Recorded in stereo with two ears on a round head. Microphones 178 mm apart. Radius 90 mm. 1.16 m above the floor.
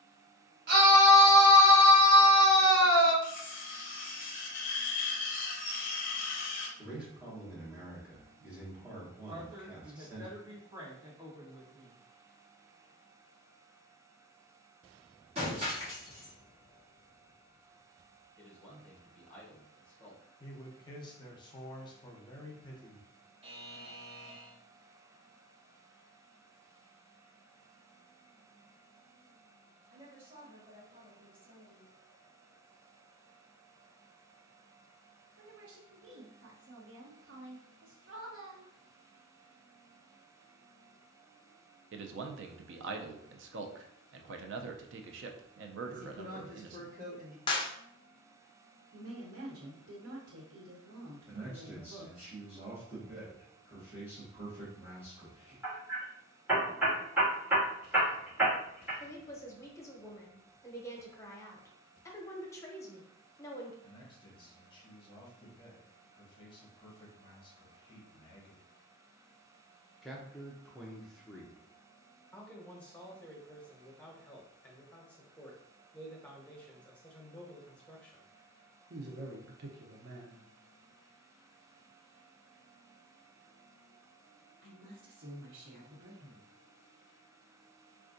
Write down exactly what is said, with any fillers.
The race problem in America is in part one of caste sentiment. Arthur, you had better be frank and open with me. It is one thing to be idle and skulk. He would kiss their sores for very pity. I never saw her, but I followed the vicinity. Wonder where she can be, thought Sylvia, calling, Estrada! It is one thing to be idle and skulk, and quite another to take a ship and murder a number of innocent. The... You may imagine it did not take Edith long to the next instant, she was off the bed, her face a perfect mask of hate. Philippe was as weak as a woman and began to cry out. Everyone betrays me, knowing... The next instant, she was off the bed, her face a perfect mask of hate and agony. Chapter twenty-three. How can one solitary person, without help and without support, lay the foundations of such a noble construction? He's a very particular man. I must assume my share of the burden.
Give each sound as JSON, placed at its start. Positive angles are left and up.
{"t": 0.7, "sound": "a scream", "side_deg": -55, "distance_m": 1.1}
{"t": 3.2, "sound": "cutlery clinking", "side_deg": 45, "distance_m": 0.7}
{"t": 6.8, "sound": "a man speaking", "side_deg": -5, "distance_m": 1.6}
{"t": 9.3, "sound": "a woman speaking", "side_deg": -25, "distance_m": 1.6}
{"t": 15.3, "sound": "breaking glass", "side_deg": -30, "distance_m": 1.4}
{"t": 18.4, "sound": "a man speaking", "side_deg": 5, "distance_m": 1.1}
{"t": 20.4, "sound": "a man speaking", "side_deg": 25, "distance_m": 0.7}
{"t": 23.4, "sound": "a buzzer", "side_deg": -30, "distance_m": 0.8}
{"t": 29.9, "sound": "a woman speaking", "side_deg": -30, "distance_m": 1.9}
{"t": 35.4, "sound": "a woman speaking", "side_deg": -70, "distance_m": 0.9}
{"t": 41.9, "sound": "a man speaking", "side_deg": -65, "distance_m": 0.5}
{"t": 45.9, "sound": "a man speaking", "side_deg": -45, "distance_m": 1.2}
{"t": 47.5, "sound": "a clap", "side_deg": 25, "distance_m": 0.5}
{"t": 48.9, "sound": "a woman speaking", "side_deg": -80, "distance_m": 1.2}
{"t": 51.3, "sound": "a man speaking", "side_deg": -15, "distance_m": 1.5}
{"t": 55.6, "sound": "hammering", "side_deg": -10, "distance_m": 2.0}
{"t": 59.0, "sound": "a woman speaking", "side_deg": 15, "distance_m": 0.7}
{"t": 63.8, "sound": "a man speaking", "side_deg": 25, "distance_m": 1.2}
{"t": 70.0, "sound": "a man speaking", "side_deg": 0, "distance_m": 0.5}
{"t": 72.3, "sound": "a man speaking", "side_deg": 5, "distance_m": 0.8}
{"t": 78.9, "sound": "a man speaking", "side_deg": -55, "distance_m": 0.6}
{"t": 84.6, "sound": "a woman speaking", "side_deg": -85, "distance_m": 1.2}